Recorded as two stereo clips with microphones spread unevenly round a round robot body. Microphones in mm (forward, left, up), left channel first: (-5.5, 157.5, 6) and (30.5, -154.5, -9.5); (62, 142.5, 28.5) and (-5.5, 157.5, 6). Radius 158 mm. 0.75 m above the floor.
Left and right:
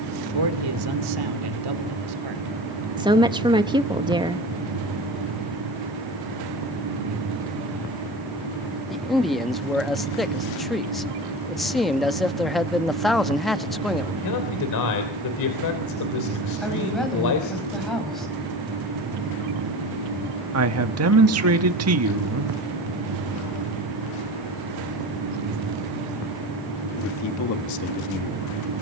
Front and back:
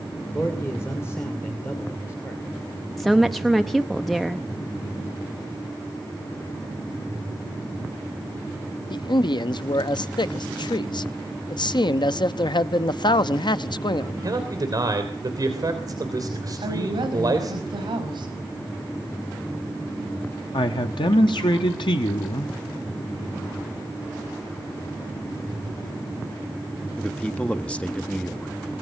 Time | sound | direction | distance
0.3 | a man speaking | 95° right | 2.5 m
3.0 | a woman speaking | 140° right | 0.5 m
8.9 | a man speaking | 5° left | 0.9 m
14.2 | a man speaking | 135° left | 3.5 m
16.6 | a woman speaking | 175° right | 5.5 m
20.5 | a man speaking | 45° right | 1.1 m
27.0 | a man speaking | 75° left | 1.6 m